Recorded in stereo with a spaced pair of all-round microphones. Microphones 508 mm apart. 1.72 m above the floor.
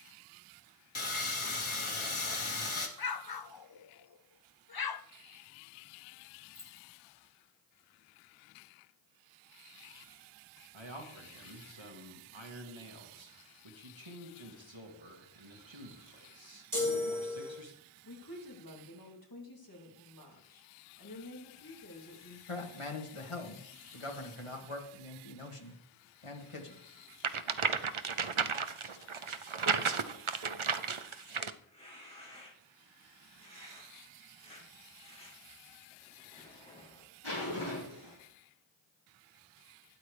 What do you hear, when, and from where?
0.9 s sawing: 70° left (ahead or behind), 1.3 m
3.0 s an explosion: 45° left (ahead or behind), 0.6 m
6.5 s keys jangling: 35° left (ahead or behind), 2 m
10.7 s a man speaking: 60° right (ahead or behind), 1.9 m
16.7 s a chime: 75° right (ahead or behind), 2.5 m
18.1 s a woman speaking: 45° left (ahead or behind), 3 m
22.5 s a man speaking: 80° left, 1.7 m
27.2 s a rattle: 70° right (ahead or behind), 0.6 m
31.6 s tearing paper: 10° left (ahead or behind), 6 m
37.2 s a zipper: 70° left (ahead or behind), 7 m